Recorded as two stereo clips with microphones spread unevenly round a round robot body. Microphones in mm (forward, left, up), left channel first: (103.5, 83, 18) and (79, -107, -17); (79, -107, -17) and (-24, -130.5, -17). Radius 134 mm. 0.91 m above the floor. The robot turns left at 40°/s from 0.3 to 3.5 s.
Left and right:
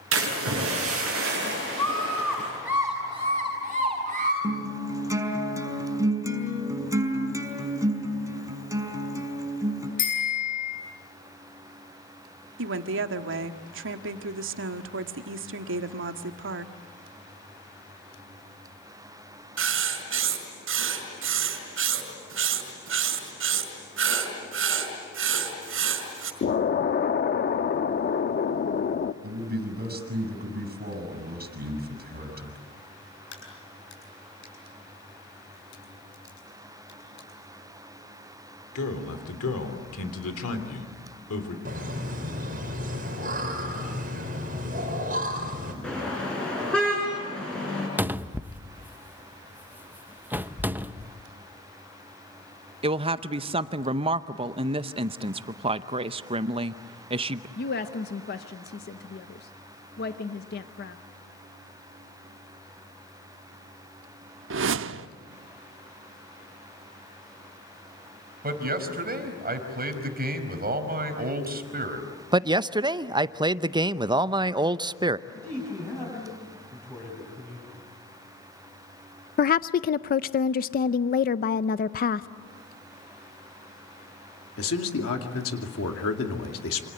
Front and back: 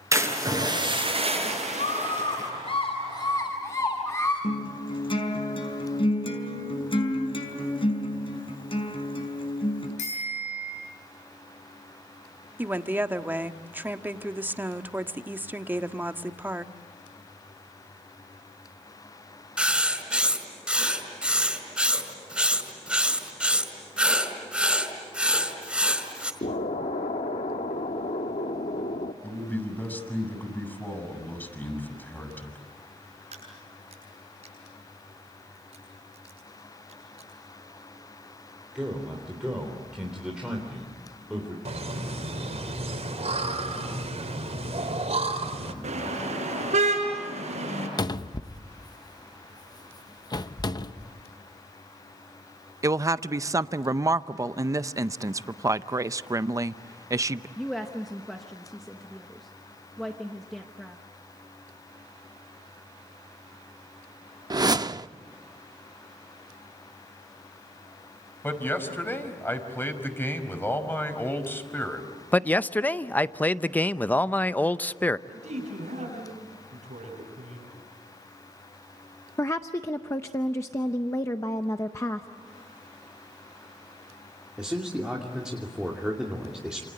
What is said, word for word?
He went the other way, tramping through the snow towards the eastern gate of Maudsley Park. Girl after girl came to the tribune over. It will have to be something remarkable in this instance, replied Grace grimly, as she... You ask him some questions, he said to the others, wiping his damp brow. But yesterday, I played the game with all my old spirit. But yesterday, I played the game with all my old spirit. Perhaps we can approach their understanding later by another path. As soon as the occupants of the fort heard the noise, they...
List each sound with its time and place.
0.1 s a splash: 105° right, 9.5 m; by 2.5 s 165° left, 9.5 m
1.8 s a scream: 20° left, 8 m; by 4.3 s 50° right, 8 m
4.4 s a guitar: 20° right, 5 m
10.0 s a bicycle bell: 40° left, 10 m
12.6 s a woman speaking: 95° right, 1.5 m
19.6 s writing: 85° right, 4.5 m
26.4 s an explosion: 50° left, 0.8 m
29.2 s a man speaking: 60° right, 7.5 m
33.3 s a crack: 135° left, 7 m
38.8 s a man speaking: 105° left, 3.5 m
41.6 s laughter: 155° right, 3.5 m
45.8 s a car horn: 170° left, 6.5 m
48.0 s a cupboard door: 30° right, 0.8 m
52.8 s a woman speaking: 125° right, 0.6 m
57.6 s a woman speaking: 100° left, 1.0 m
64.5 s a whoosh: 120° right, 0.6 m
68.4 s a man speaking: 60° right, 4.5 m
72.3 s a man speaking: 55° right, 0.7 m
75.3 s a man speaking: 165° left, 7 m
79.4 s a woman speaking: 65° left, 0.5 m
84.6 s a man speaking: 105° left, 2.5 m